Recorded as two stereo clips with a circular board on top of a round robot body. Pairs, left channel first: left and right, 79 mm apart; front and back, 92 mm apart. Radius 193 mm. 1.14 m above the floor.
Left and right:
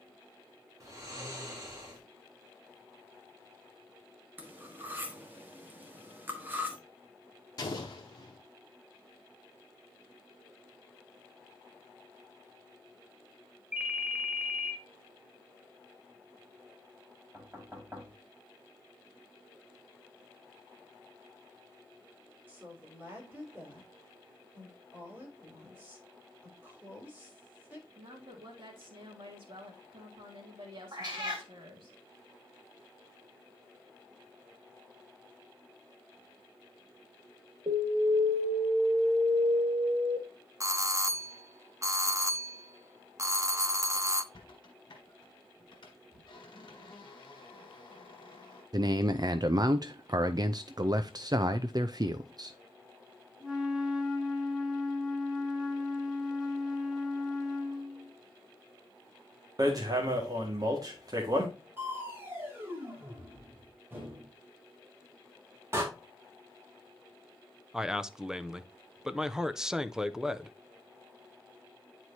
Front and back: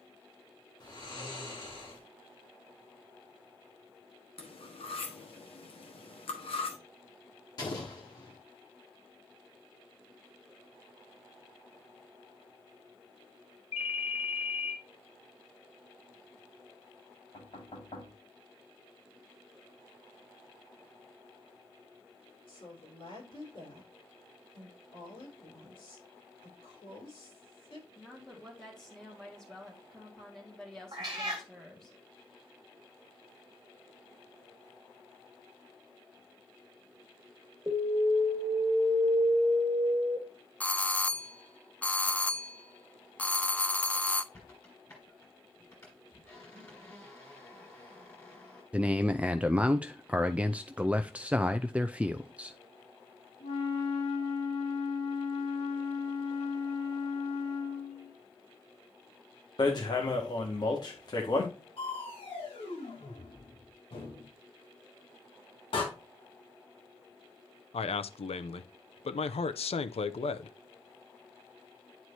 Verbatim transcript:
So the lad did that, and all at once, a close, thick... Not but what that snail might as well have come upon anybody else besides hers. The name and amount are against the left side of their fields. Sledgehammer on mulch, take one. I asked lamely, but my heart sank like lead.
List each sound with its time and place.
0.8 s snoring: 40° right, 3.5 m
4.4 s cutlery clinking: 25° right, 1.3 m
7.6 s an explosion: 45° left, 1.2 m
13.7 s a ringtone: 15° right, 1.2 m
17.3 s knocking: 20° right, 6.5 m
22.5 s a woman speaking: 20° right, 6 m
28.0 s a woman speaking: 85° right, 2 m
30.9 s a cat meowing: 135° right, 0.8 m
37.7 s an alarm: 115° right, 2 m
40.6 s a doorbell: 65° right, 0.9 m
44.3 s a squeak: 60° left, 1.4 m
48.7 s a man speaking: 105° right, 0.6 m
53.4 s a flute: 5° right, 2.5 m
59.6 s hammering: 45° right, 1.7 m
61.8 s crushing: 25° right, 2.5 m
65.7 s a door slam: 30° right, 2 m
67.7 s a man speaking: 5° right, 0.6 m